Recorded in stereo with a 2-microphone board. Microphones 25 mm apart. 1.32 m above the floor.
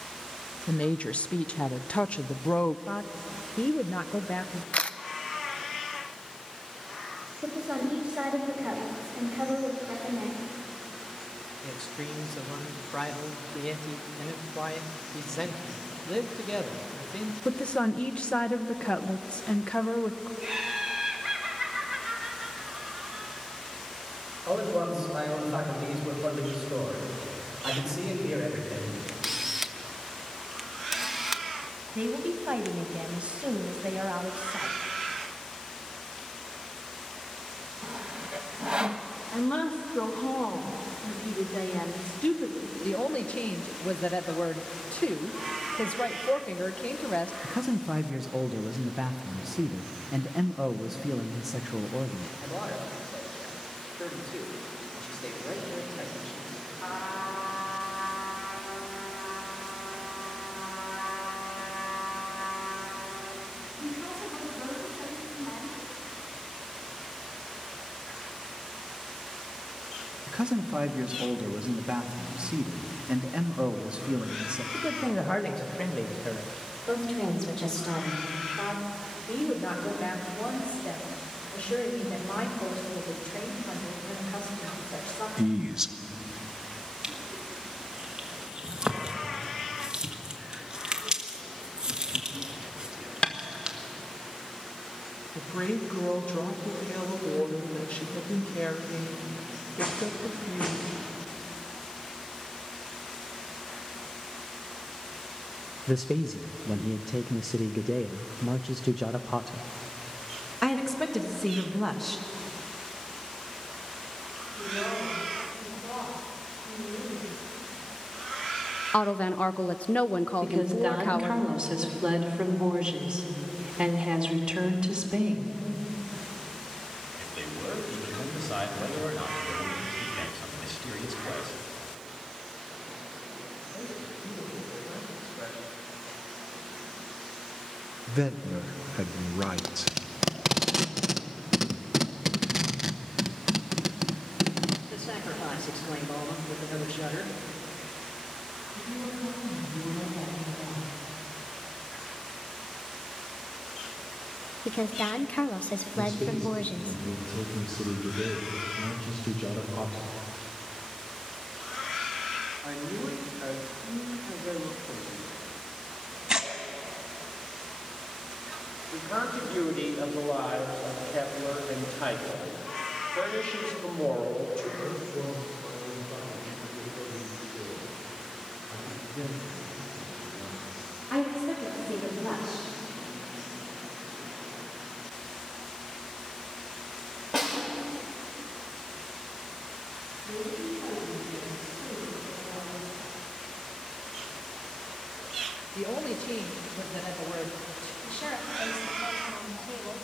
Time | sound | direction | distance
0.7 | a woman speaking | 55° left (ahead or behind) | 0.5 m
2.9 | a woman speaking | 55° left (ahead or behind) | 0.6 m
4.7 | a camera shutter | 60° left (ahead or behind) | 0.6 m
7.4 | a woman speaking | 50° right (ahead or behind) | 2 m
11.6 | a man speaking | 25° left (ahead or behind) | 1.1 m
17.4 | a woman speaking | 55° left (ahead or behind) | 0.9 m
20.4 | laughter | 10° right (ahead or behind) | 5.5 m
24.5 | a man speaking | 15° right (ahead or behind) | 5.5 m
29.1 | a camera shutter | 5° right (ahead or behind) | 0.9 m
31.9 | a woman speaking | 70° right (ahead or behind) | 1.5 m
37.8 | sawing | 35° right (ahead or behind) | 1.0 m
39.3 | a woman speaking | 80° left | 2.0 m
42.8 | a woman speaking | 70° left (ahead or behind) | 1.2 m
47.4 | a man speaking | 10° right (ahead or behind) | 0.7 m
52.4 | a man speaking | 40° left (ahead or behind) | 3 m
56.8 | a trumpet | 80° left | 4 m
63.7 | a woman speaking | 30° left (ahead or behind) | 4 m
70.3 | a man speaking | 50° right (ahead or behind) | 1.2 m
74.7 | a man speaking | 20° left (ahead or behind) | 1.2 m
76.9 | a woman speaking | 25° left (ahead or behind) | 4 m
78.6 | a woman speaking | 65° left (ahead or behind) | 3.5 m
85.4 | a man speaking | 25° right (ahead or behind) | 1.0 m
87.0 | crushing | 35° right (ahead or behind) | 1.6 m
93.2 | tapping | 50° left (ahead or behind) | 1.5 m
95.3 | a woman speaking | 80° left | 2.5 m
99.8 | footsteps | 75° left (ahead or behind) | 4.5 m
105.9 | a man speaking | 15° left (ahead or behind) | 0.6 m
110.6 | a woman speaking | 5° left (ahead or behind) | 1.3 m
114.5 | a woman speaking | 75° left (ahead or behind) | 5.5 m
118.9 | a woman speaking | 75° left (ahead or behind) | 0.7 m
120.4 | a woman speaking | 45° right (ahead or behind) | 2.5 m
127.2 | a man speaking | 25° left (ahead or behind) | 2.5 m
133.6 | a man speaking | 65° left (ahead or behind) | 6.5 m
138.1 | a man speaking | 10° right (ahead or behind) | 0.8 m
139.4 | tape being pulled | 15° right (ahead or behind) | 0.7 m
144.9 | a man speaking | 70° left (ahead or behind) | 3 m
148.8 | a woman speaking | 80° left | 9.5 m
154.7 | a woman speaking | 70° left (ahead or behind) | 0.9 m
155.9 | a man speaking | 30° left (ahead or behind) | 1.9 m
162.6 | a man speaking | 45° right (ahead or behind) | 2 m
166.3 | tearing paper | 25° right (ahead or behind) | 2.0 m
168.9 | a man speaking | 40° left (ahead or behind) | 3.5 m
174.8 | a man speaking | 35° left (ahead or behind) | 3.5 m
179.1 | a man speaking | 30° left (ahead or behind) | 2.5 m
181.1 | a woman speaking | 30° left (ahead or behind) | 3.5 m
187.3 | a snare drum | 5° left (ahead or behind) | 6 m
190.2 | a woman speaking | 75° left (ahead or behind) | 9 m
195.8 | a woman speaking | 75° left (ahead or behind) | 2.0 m
198.0 | a woman speaking | 85° left | 3.5 m